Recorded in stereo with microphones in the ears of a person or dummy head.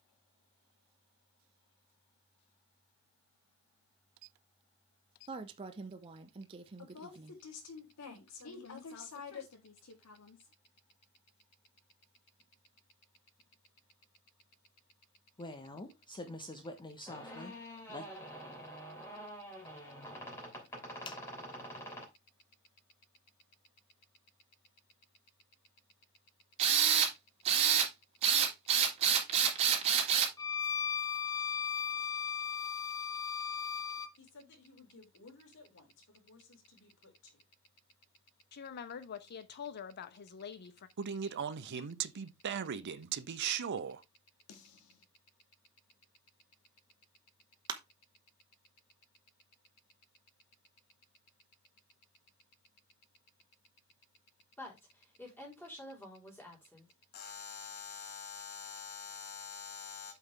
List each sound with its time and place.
5.3 s a woman speaking: 25° right (ahead or behind), 0.7 m
6.8 s a woman speaking: 75° left (ahead or behind), 3.5 m
8.4 s a woman speaking: 75° left (ahead or behind), 2 m
15.4 s a woman speaking: 20° left (ahead or behind), 1.1 m
17.1 s a squeak: 10° left (ahead or behind), 3 m
21.1 s a finger snap: 20° left (ahead or behind), 0.9 m
26.6 s a drill: 35° right (ahead or behind), 3 m
30.4 s a violin: 15° left (ahead or behind), 0.6 m
34.2 s a woman speaking: 65° left (ahead or behind), 4.5 m
38.5 s a woman speaking: 50° left (ahead or behind), 1.0 m
41.0 s a man speaking: 60° right (ahead or behind), 0.9 m
44.5 s a snare drum: 75° left (ahead or behind), 2.0 m
47.7 s crushing: 20° right (ahead or behind), 1.0 m
54.6 s a woman speaking: 10° left (ahead or behind), 4 m
57.1 s a buzzer: 50° left (ahead or behind), 1.4 m